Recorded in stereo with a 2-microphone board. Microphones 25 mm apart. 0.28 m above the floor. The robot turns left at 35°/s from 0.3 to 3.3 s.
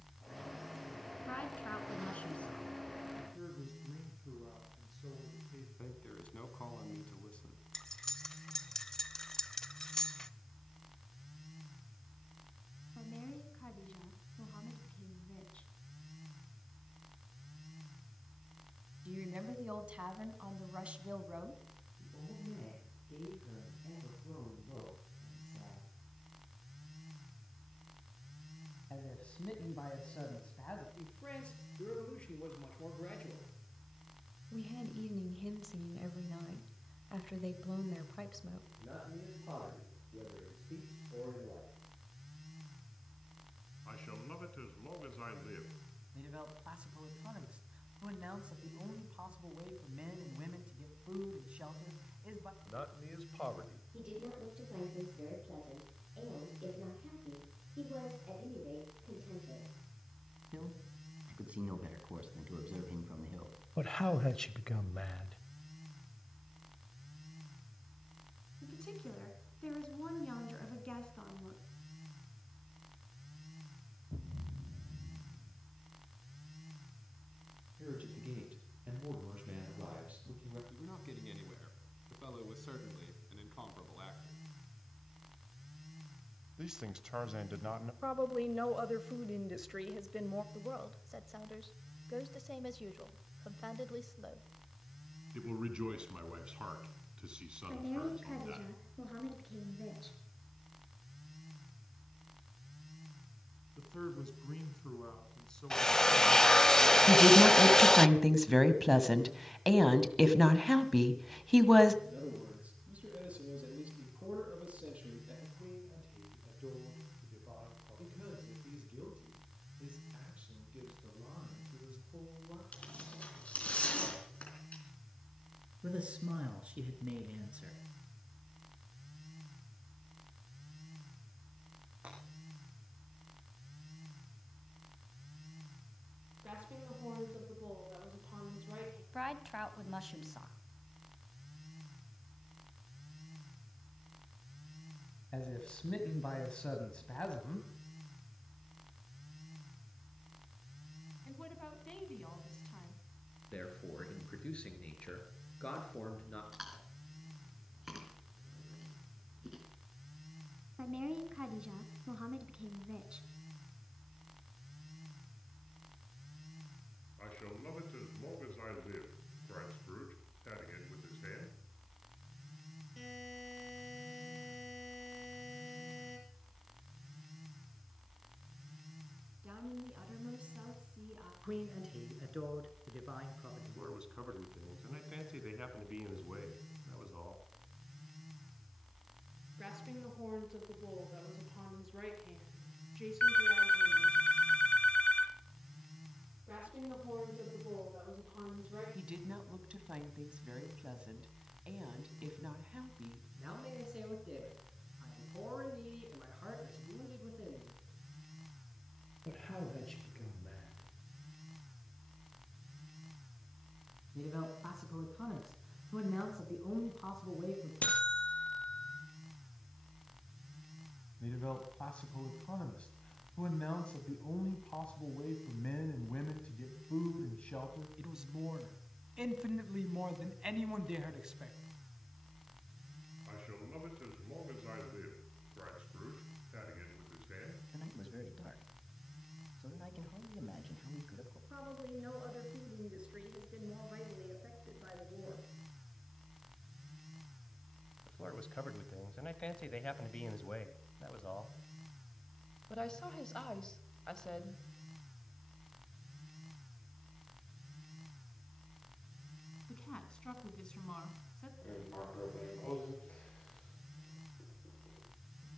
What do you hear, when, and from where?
1.2 s a woman speaking: 110° left, 3 m; by 2.7 s 60° left, 3 m
3.2 s a man speaking: 5° left (ahead or behind), 3.5 m; by 5.7 s centre (ahead or behind), 3.5 m
5.8 s a man speaking: 55° left (ahead or behind), 2.5 m
7.7 s cutlery clinking: 20° left (ahead or behind), 0.7 m
12.9 s a woman speaking: 55° left (ahead or behind), 2 m
19.1 s a woman speaking: 55° right (ahead or behind), 2 m
22.0 s a woman speaking: 40° left (ahead or behind), 6 m
28.9 s a man speaking: 55° left (ahead or behind), 2 m
31.0 s a man speaking: 55° left (ahead or behind), 5 m
34.5 s a woman speaking: centre (ahead or behind), 1.6 m
38.8 s a man speaking: 35° right (ahead or behind), 6 m
43.9 s a man speaking: 40° left (ahead or behind), 3 m
46.1 s a man speaking: 55° right (ahead or behind), 2.0 m
52.6 s a man speaking: 10° left (ahead or behind), 1.4 m
53.9 s a woman speaking: 40° right (ahead or behind), 8 m
60.5 s a man speaking: 60° right (ahead or behind), 2.5 m
63.8 s a man speaking: 20° left (ahead or behind), 0.9 m
68.6 s a woman speaking: 35° left (ahead or behind), 3.5 m
74.1 s a thud: 15° right (ahead or behind), 2 m
77.8 s a man speaking: 70° right (ahead or behind), 7 m
80.7 s a man speaking: centre (ahead or behind), 1.9 m
86.6 s a man speaking: 25° right (ahead or behind), 1.0 m
88.0 s a woman speaking: 15° right (ahead or behind), 1.1 m
90.5 s a woman speaking: 5° right (ahead or behind), 1.0 m
95.3 s a man speaking: 40° right (ahead or behind), 2 m
97.7 s a woman speaking: centre (ahead or behind), 4.5 m
103.8 s a man speaking: 25° left (ahead or behind), 3.5 m
105.7 s a drill: 20° left (ahead or behind), 0.6 m
107.1 s a woman speaking: 5° right (ahead or behind), 1.5 m
112.0 s a man speaking: 70° right (ahead or behind), 8 m
115.5 s a man speaking: 25° right (ahead or behind), 6.5 m
118.0 s a man speaking: 60° right (ahead or behind), 7.5 m
122.7 s tearing paper: 60° left (ahead or behind), 4 m
125.8 s a man speaking: 55° right (ahead or behind), 3.5 m
132.0 s breaking glass: 70° right (ahead or behind), 9 m
136.4 s a woman speaking: 80° right, 7 m
139.1 s a woman speaking: 5° right (ahead or behind), 1.5 m
145.3 s a man speaking: 45° left (ahead or behind), 1.9 m
151.2 s a woman speaking: 30° left (ahead or behind), 2.5 m
153.5 s a man speaking: 45° left (ahead or behind), 4 m
156.5 s chewing: 10° right (ahead or behind), 3.5 m
160.8 s a woman speaking: 40° right (ahead or behind), 2 m
167.2 s a man speaking: 65° left (ahead or behind), 5 m
173.0 s a buzzer: centre (ahead or behind), 5 m
179.4 s a woman speaking: 70° right (ahead or behind), 3.5 m
181.4 s a man speaking: 15° right (ahead or behind), 3 m
183.6 s a man speaking: 30° right (ahead or behind), 3 m
189.6 s a woman speaking: 10° right (ahead or behind), 5 m
193.2 s a phone ringing: 50° left (ahead or behind), 1.3 m
196.5 s a woman speaking: 70° right (ahead or behind), 10 m
198.9 s a woman speaking: 45° right (ahead or behind), 2.5 m
203.4 s a man speaking: 35° right (ahead or behind), 4 m
209.2 s a man speaking: 10° left (ahead or behind), 5.5 m
214.2 s a man speaking: centre (ahead or behind), 2.5 m
217.8 s a buzzer: 75° left (ahead or behind), 3 m
221.2 s a man speaking: 50° left (ahead or behind), 1.9 m
228.0 s a man speaking: 25° right (ahead or behind), 1.8 m
233.2 s a man speaking: 50° right (ahead or behind), 5 m
237.7 s a man speaking: centre (ahead or behind), 2 m
241.5 s a woman speaking: 45° right (ahead or behind), 4.5 m
248.1 s a man speaking: 40° left (ahead or behind), 1.1 m
252.7 s a woman speaking: 25° left (ahead or behind), 1.7 m
259.7 s a woman speaking: 30° left (ahead or behind), 3 m
261.6 s writing: 85° left, 9 m